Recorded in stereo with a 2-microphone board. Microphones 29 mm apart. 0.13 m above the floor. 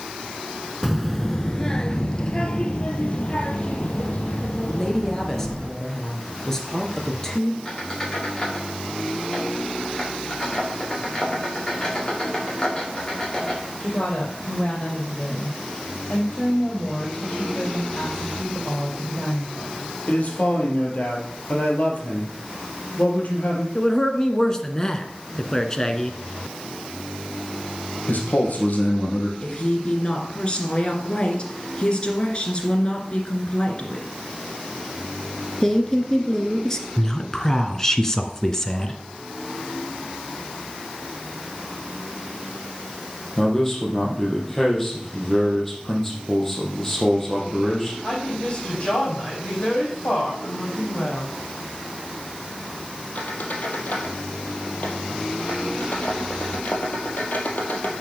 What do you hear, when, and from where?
0.8 s a child speaking: centre (ahead or behind), 0.8 m; by 5.7 s 40° left (ahead or behind), 3.5 m
4.7 s a woman speaking: 20° left (ahead or behind), 2.5 m
7.7 s a squeak: 20° left (ahead or behind), 5.5 m
13.8 s a woman speaking: 40° left (ahead or behind), 4 m
20.1 s a man speaking: 50° left (ahead or behind), 4 m
23.8 s a man speaking: 25° left (ahead or behind), 1.2 m
28.1 s a man speaking: 65° left (ahead or behind), 5 m
29.4 s a woman speaking: 35° left (ahead or behind), 2 m
35.6 s a woman speaking: 20° left (ahead or behind), 1.6 m
37.0 s a woman speaking: 15° left (ahead or behind), 1.2 m
43.4 s a man speaking: 5° left (ahead or behind), 4 m
48.0 s a woman speaking: 35° left (ahead or behind), 7 m
53.1 s a squeak: 60° left (ahead or behind), 2 m